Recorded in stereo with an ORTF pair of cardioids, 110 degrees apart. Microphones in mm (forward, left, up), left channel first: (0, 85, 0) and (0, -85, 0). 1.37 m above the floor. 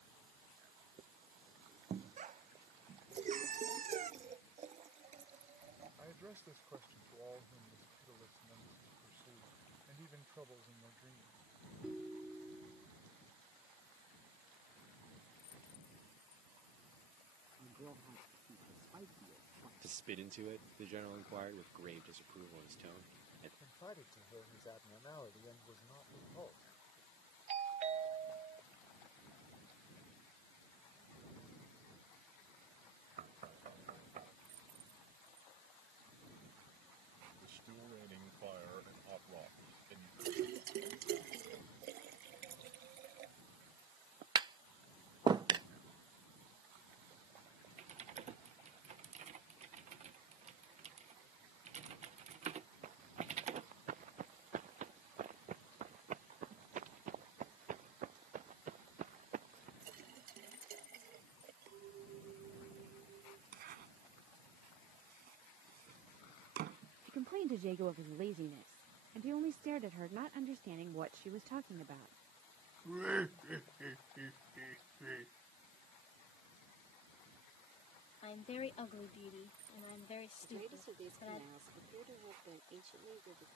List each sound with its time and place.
1.0 s a squeak: 45° right
3.1 s a splash: 40° right
6.0 s a man speaking: 10° right
11.8 s a ringtone: 5° right
17.6 s a man speaking: 20° right
19.8 s a man speaking: 45° right
23.6 s a man speaking: 20° left
27.5 s a doorbell: 40° right
33.2 s knocking: 55° right
37.4 s a man speaking: 65° right
40.2 s a splash: 65° right
44.4 s tapping: 25° right
47.8 s typing on a keyboard: 40° right
52.8 s running footsteps: 45° right
59.8 s a splash: 60° right
61.6 s a clink: 65° right
63.5 s a zipper: 65° right
67.0 s a woman speaking: 55° right
72.8 s laughter: 5° right
78.2 s a woman speaking: 40° left
80.4 s a woman speaking: 40° right